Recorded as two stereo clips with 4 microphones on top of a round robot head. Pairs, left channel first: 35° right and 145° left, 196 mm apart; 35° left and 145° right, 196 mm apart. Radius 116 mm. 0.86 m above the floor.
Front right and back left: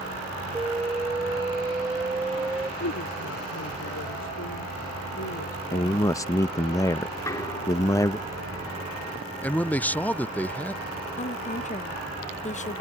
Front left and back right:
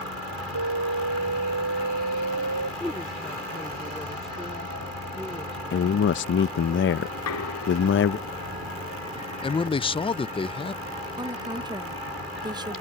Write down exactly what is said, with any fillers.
And we must meet them there, with my... And when they saw that they had... On the contrary, he should...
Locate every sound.
0.6 s an alarm: 135° right
2.8 s a woman speaking: 50° right
5.7 s a man speaking: 35° left
7.2 s knocking: 40° left
9.4 s a man speaking: 35° left
11.2 s a woman speaking: 80° right